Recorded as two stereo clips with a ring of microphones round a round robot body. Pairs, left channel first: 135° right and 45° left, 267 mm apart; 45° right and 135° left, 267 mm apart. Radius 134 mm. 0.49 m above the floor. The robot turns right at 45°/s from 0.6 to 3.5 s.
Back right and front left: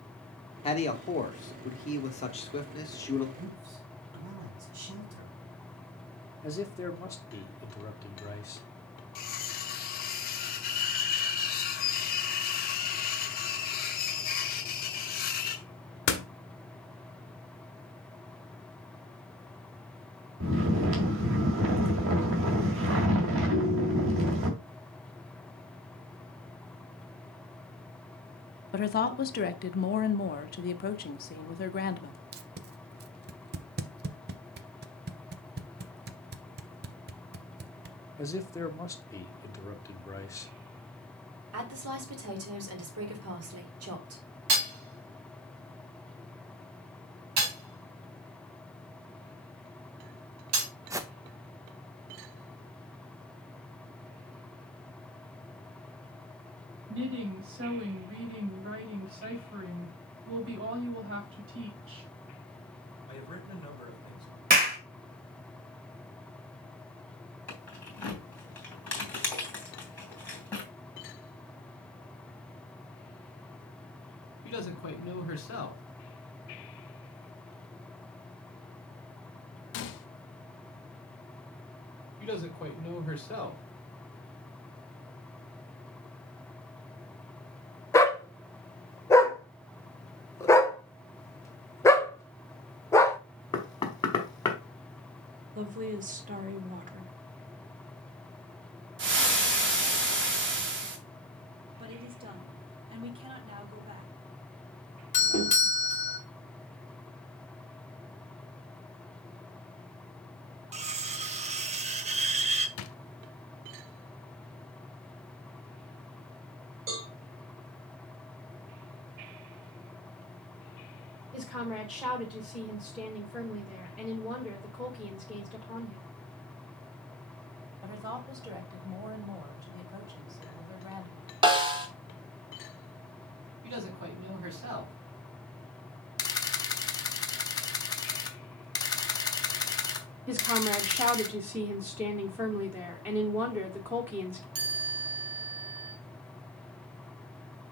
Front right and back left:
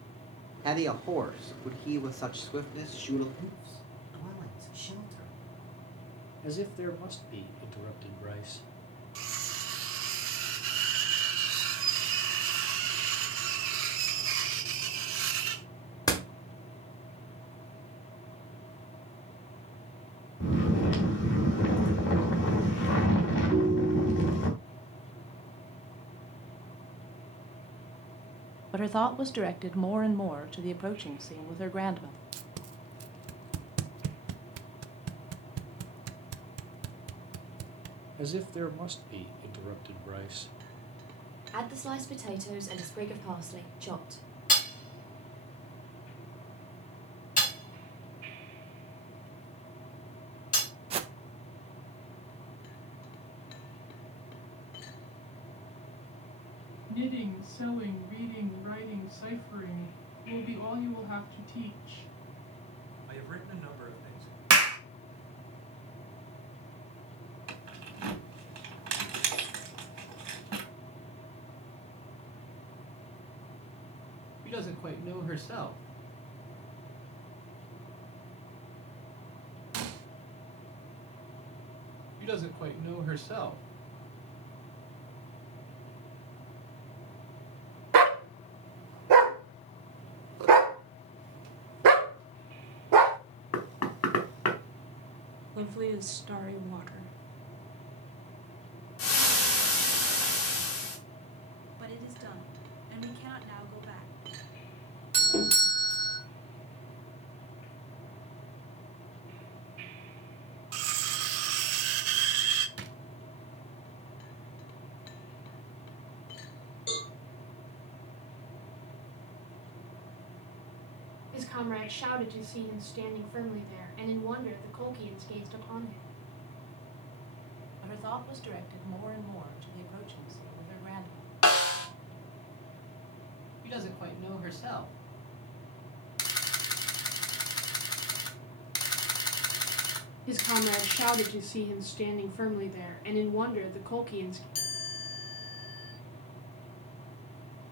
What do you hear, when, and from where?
0.6 s a man speaking: 175° right, 1.1 m; by 3.3 s 60° right, 1.1 m
3.4 s a man speaking: 45° left, 3.5 m; by 5.3 s 50° left, 3.5 m
6.4 s a man speaking: 65° right, 0.8 m
9.2 s cutlery clinking: 170° left, 0.9 m
16.1 s a door slam: 115° right, 1.0 m
20.4 s snoring: 5° left, 1.8 m
23.5 s a ringtone: 40° left, 4 m
28.7 s a woman speaking: 130° right, 0.7 m
32.3 s tape being pulled: 100° left, 0.5 m
38.2 s a man speaking: 165° left, 0.7 m
41.5 s a woman speaking: 50° left, 2 m
44.5 s hammering: 15° left, 3.5 m
50.9 s a whoosh: 105° left, 0.6 m
56.9 s a woman speaking: 5° left, 3.5 m
63.1 s a man speaking: 155° left, 2.5 m
64.5 s a clap: 100° left, 1.7 m
67.5 s keys jangling: 140° left, 2.5 m
74.5 s a man speaking: 125° right, 1.5 m
79.7 s a gunshot: 175° left, 0.5 m
82.2 s a man speaking: 140° left, 2.5 m
87.9 s a dog barking: 145° left, 0.7 m
93.5 s knocking: 60° right, 1.1 m
95.5 s a woman speaking: 95° left, 1.1 m
99.0 s frying: 5° right, 1.5 m
101.8 s a woman speaking: 110° left, 1.5 m
105.1 s a doorbell: 175° right, 1.6 m
110.7 s cutlery clinking: 110° left, 0.6 m
112.8 s a drawer: 170° right, 0.6 m
116.9 s a cowbell: 5° left, 3 m
121.3 s a woman speaking: 135° left, 1.9 m
127.8 s a woman speaking: 120° left, 2.5 m
131.4 s a snare drum: 25° right, 1.1 m
133.6 s a man speaking: 20° left, 3.5 m
136.2 s a camera shutter: 85° right, 0.8 m
140.3 s a woman speaking: 30° right, 1.2 m
144.6 s a chime: 10° right, 2.5 m